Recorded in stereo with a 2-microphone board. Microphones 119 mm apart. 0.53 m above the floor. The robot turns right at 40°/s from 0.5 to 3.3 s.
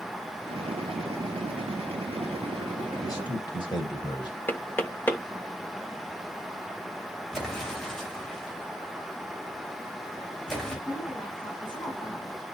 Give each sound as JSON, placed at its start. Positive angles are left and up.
{"t": 3.0, "sound": "a man speaking", "side_deg": 35, "distance_m": 2.5}
{"t": 4.5, "sound": "knocking", "side_deg": 20, "distance_m": 1.4}
{"t": 7.3, "sound": "an explosion", "side_deg": 5, "distance_m": 4.0}
{"t": 10.8, "sound": "a woman speaking", "side_deg": 15, "distance_m": 6.5}